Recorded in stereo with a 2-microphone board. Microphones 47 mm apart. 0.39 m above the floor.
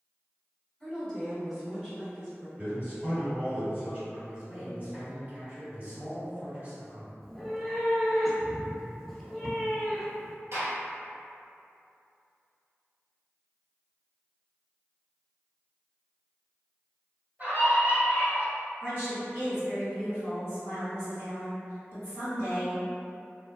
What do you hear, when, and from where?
0.8 s a woman speaking: 15° left (ahead or behind), 1.3 m; by 2.5 s 25° right (ahead or behind), 1.2 m
2.6 s a man speaking: 40° right (ahead or behind), 1.9 m
4.1 s a man speaking: 40° right (ahead or behind), 1.8 m
7.2 s a cat meowing: centre (ahead or behind), 0.6 m
10.5 s a gunshot: 60° right (ahead or behind), 1.2 m
17.4 s a scream: 40° right (ahead or behind), 1.9 m
18.8 s a woman speaking: 50° right (ahead or behind), 1.7 m